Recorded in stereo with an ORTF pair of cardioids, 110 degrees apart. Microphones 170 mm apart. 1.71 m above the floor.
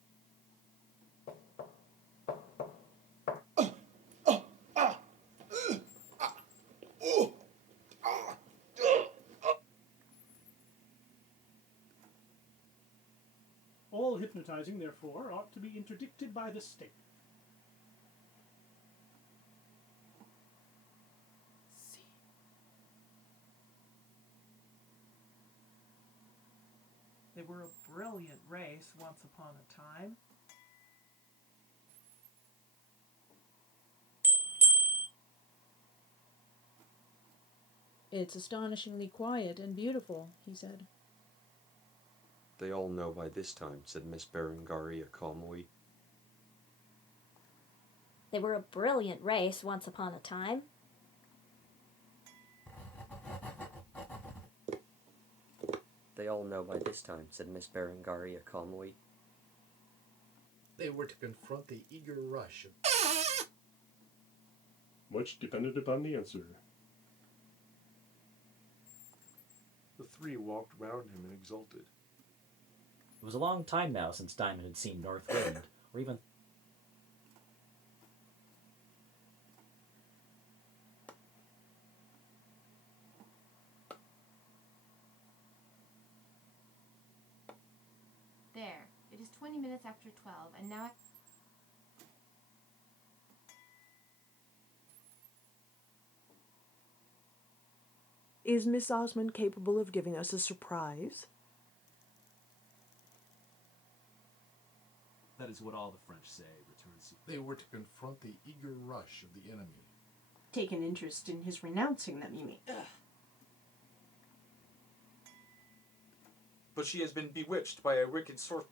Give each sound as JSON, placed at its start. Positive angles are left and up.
{"t": 1.3, "sound": "knocking", "azimuth_deg": 55, "distance_m": 0.9}
{"t": 3.6, "sound": "a shout", "azimuth_deg": -45, "distance_m": 0.7}
{"t": 13.9, "sound": "a man speaking", "azimuth_deg": 40, "distance_m": 1.2}
{"t": 21.7, "sound": "whispering", "azimuth_deg": 60, "distance_m": 0.7}
{"t": 27.4, "sound": "a woman speaking", "azimuth_deg": 15, "distance_m": 1.8}
{"t": 34.2, "sound": "a bell", "azimuth_deg": -10, "distance_m": 0.5}
{"t": 38.1, "sound": "a woman speaking", "azimuth_deg": 30, "distance_m": 0.7}
{"t": 42.6, "sound": "a man speaking", "azimuth_deg": 0, "distance_m": 0.9}
{"t": 48.3, "sound": "a woman speaking", "azimuth_deg": 30, "distance_m": 0.8}
{"t": 52.7, "sound": "writing", "azimuth_deg": 10, "distance_m": 1.5}
{"t": 54.7, "sound": "tapping", "azimuth_deg": -40, "distance_m": 0.8}
{"t": 56.2, "sound": "a man speaking", "azimuth_deg": -10, "distance_m": 0.7}
{"t": 60.8, "sound": "a man speaking", "azimuth_deg": -65, "distance_m": 1.0}
{"t": 62.8, "sound": "a cupboard door", "azimuth_deg": -40, "distance_m": 0.6}
{"t": 65.1, "sound": "a man speaking", "azimuth_deg": 35, "distance_m": 1.0}
{"t": 70.0, "sound": "a man speaking", "azimuth_deg": 5, "distance_m": 1.0}
{"t": 73.2, "sound": "a man speaking", "azimuth_deg": -30, "distance_m": 0.9}
{"t": 75.3, "sound": "a cough", "azimuth_deg": 15, "distance_m": 1.5}
{"t": 81.1, "sound": "chopping", "azimuth_deg": 10, "distance_m": 0.7}
{"t": 88.5, "sound": "a woman speaking", "azimuth_deg": 5, "distance_m": 1.5}
{"t": 98.5, "sound": "a woman speaking", "azimuth_deg": 10, "distance_m": 0.6}
{"t": 105.4, "sound": "a man speaking", "azimuth_deg": 15, "distance_m": 1.8}
{"t": 107.3, "sound": "a man speaking", "azimuth_deg": 25, "distance_m": 1.7}
{"t": 110.5, "sound": "a woman speaking", "azimuth_deg": 5, "distance_m": 1.4}
{"t": 112.7, "sound": "a gasp", "azimuth_deg": 40, "distance_m": 1.4}
{"t": 116.8, "sound": "a man speaking", "azimuth_deg": 15, "distance_m": 1.3}